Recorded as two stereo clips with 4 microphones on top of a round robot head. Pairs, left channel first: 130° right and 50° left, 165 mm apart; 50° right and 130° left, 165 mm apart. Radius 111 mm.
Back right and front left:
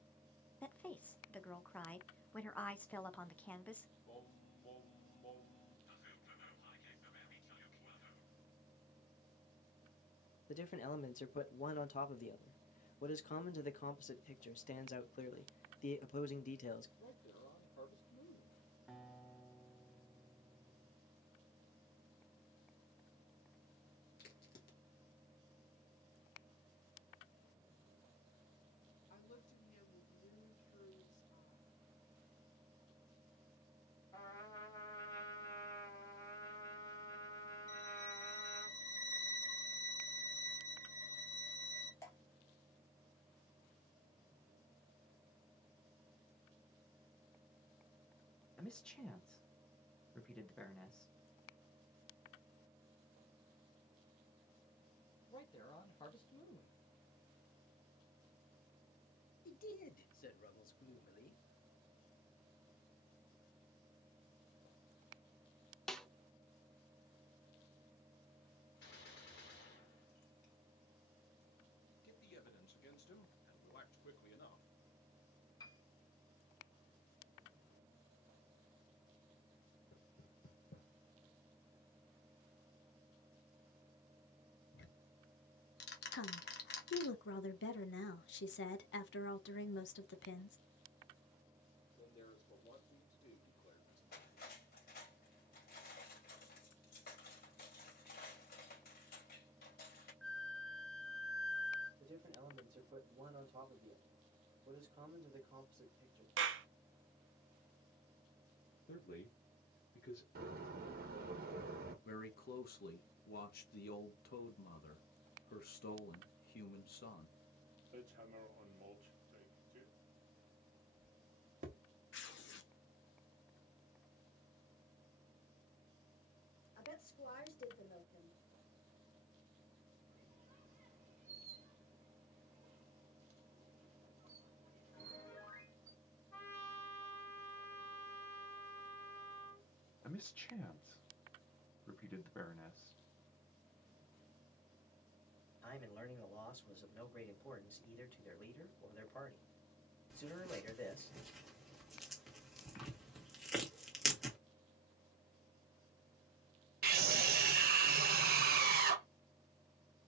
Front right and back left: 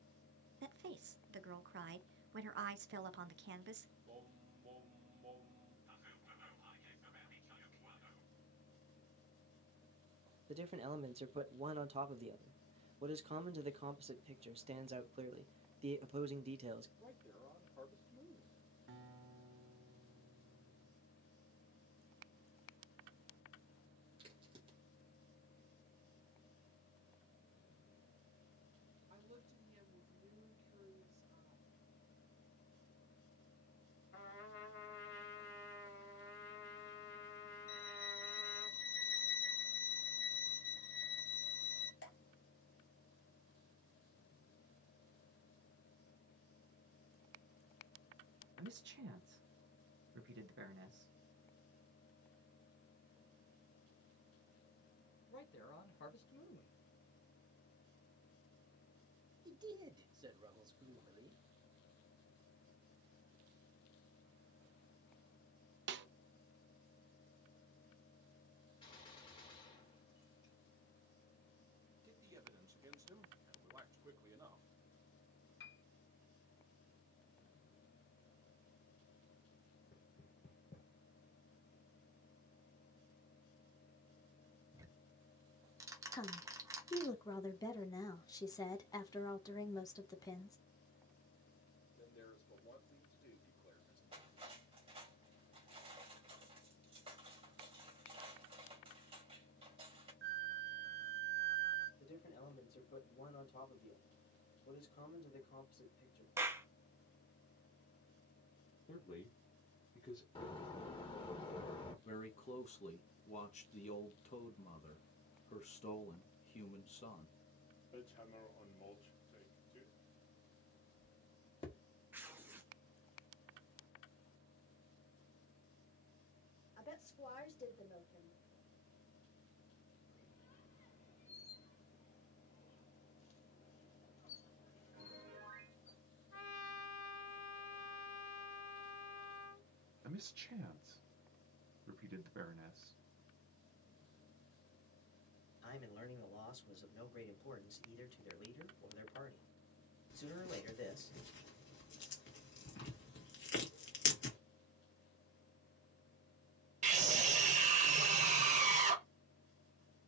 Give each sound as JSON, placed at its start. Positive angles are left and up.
{"t": 0.6, "sound": "a woman speaking", "azimuth_deg": 145, "distance_m": 0.7}
{"t": 4.1, "sound": "singing", "azimuth_deg": 175, "distance_m": 1.1}
{"t": 5.9, "sound": "whispering", "azimuth_deg": -150, "distance_m": 3.0}
{"t": 10.5, "sound": "a man speaking", "azimuth_deg": -175, "distance_m": 0.8}
{"t": 17.0, "sound": "a man speaking", "azimuth_deg": -130, "distance_m": 2.0}
{"t": 18.9, "sound": "a guitar", "azimuth_deg": 135, "distance_m": 0.8}
{"t": 24.2, "sound": "a crack", "azimuth_deg": -170, "distance_m": 2.0}
{"t": 29.1, "sound": "a woman speaking", "azimuth_deg": -175, "distance_m": 1.8}
{"t": 34.1, "sound": "a trumpet", "azimuth_deg": -65, "distance_m": 2.5}
{"t": 37.7, "sound": "a violin", "azimuth_deg": -20, "distance_m": 2.0}
{"t": 42.0, "sound": "dripping", "azimuth_deg": -60, "distance_m": 0.8}
{"t": 48.6, "sound": "a man speaking", "azimuth_deg": 145, "distance_m": 1.1}
{"t": 55.3, "sound": "a man speaking", "azimuth_deg": -70, "distance_m": 1.7}
{"t": 59.5, "sound": "a man speaking", "azimuth_deg": -165, "distance_m": 1.1}
{"t": 65.9, "sound": "a snare drum", "azimuth_deg": 140, "distance_m": 0.7}
{"t": 68.8, "sound": "a gunshot", "azimuth_deg": -110, "distance_m": 2.5}
{"t": 72.0, "sound": "a man speaking", "azimuth_deg": -155, "distance_m": 1.9}
{"t": 75.6, "sound": "a piano", "azimuth_deg": -65, "distance_m": 1.3}
{"t": 79.9, "sound": "knocking", "azimuth_deg": -90, "distance_m": 1.2}
{"t": 84.7, "sound": "ticking", "azimuth_deg": -155, "distance_m": 1.2}
{"t": 86.1, "sound": "a woman speaking", "azimuth_deg": -120, "distance_m": 1.0}
{"t": 92.0, "sound": "a man speaking", "azimuth_deg": -80, "distance_m": 2.5}
{"t": 94.1, "sound": "cutlery clinking", "azimuth_deg": -170, "distance_m": 3.0}
{"t": 100.2, "sound": "a flute", "azimuth_deg": 140, "distance_m": 0.7}
{"t": 102.0, "sound": "a man speaking", "azimuth_deg": -15, "distance_m": 1.9}
{"t": 106.4, "sound": "a clap", "azimuth_deg": 55, "distance_m": 0.7}
{"t": 108.9, "sound": "a man speaking", "azimuth_deg": -100, "distance_m": 1.9}
{"t": 110.3, "sound": "a door slam", "azimuth_deg": 15, "distance_m": 1.2}
{"t": 112.0, "sound": "a man speaking", "azimuth_deg": -100, "distance_m": 1.1}
{"t": 117.9, "sound": "hammering", "azimuth_deg": 10, "distance_m": 1.2}
{"t": 122.1, "sound": "tearing paper", "azimuth_deg": -150, "distance_m": 0.7}
{"t": 126.8, "sound": "a woman speaking", "azimuth_deg": -100, "distance_m": 3.0}
{"t": 130.1, "sound": "a squeak", "azimuth_deg": 0, "distance_m": 1.4}
{"t": 134.9, "sound": "a piano", "azimuth_deg": 155, "distance_m": 1.6}
{"t": 136.3, "sound": "a trumpet", "azimuth_deg": -55, "distance_m": 1.6}
{"t": 140.0, "sound": "a man speaking", "azimuth_deg": 150, "distance_m": 1.1}
{"t": 145.6, "sound": "a man speaking", "azimuth_deg": -50, "distance_m": 2.0}
{"t": 150.1, "sound": "tearing paper", "azimuth_deg": -40, "distance_m": 1.8}
{"t": 156.8, "sound": "a scream", "azimuth_deg": 85, "distance_m": 1.3}